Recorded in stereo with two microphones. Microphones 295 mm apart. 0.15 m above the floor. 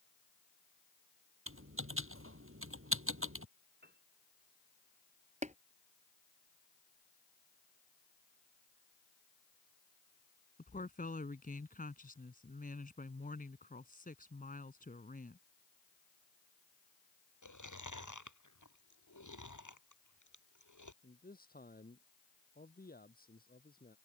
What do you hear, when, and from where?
1.5 s typing on a keyboard: 50° right (ahead or behind)
3.8 s a piano: 35° right (ahead or behind)
5.4 s tapping: 25° right (ahead or behind)
10.6 s a woman speaking: 30° left (ahead or behind)
17.4 s chewing: 85° left
21.0 s a man speaking: 30° left (ahead or behind)